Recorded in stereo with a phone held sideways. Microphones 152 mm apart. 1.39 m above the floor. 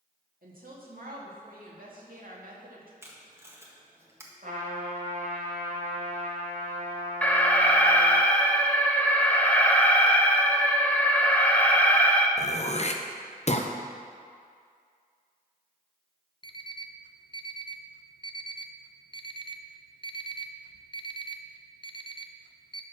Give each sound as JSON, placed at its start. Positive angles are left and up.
{"t": 0.4, "sound": "a woman speaking", "side_deg": -70, "distance_m": 2.5}
{"t": 3.0, "sound": "tape being pulled", "side_deg": -15, "distance_m": 1.4}
{"t": 4.4, "sound": "a trumpet", "side_deg": -65, "distance_m": 3.0}
{"t": 7.2, "sound": "an alarm", "side_deg": 10, "distance_m": 0.8}
{"t": 12.4, "sound": "throat clearing", "side_deg": 45, "distance_m": 0.6}
{"t": 16.4, "sound": "an alarm clock", "side_deg": 30, "distance_m": 0.5}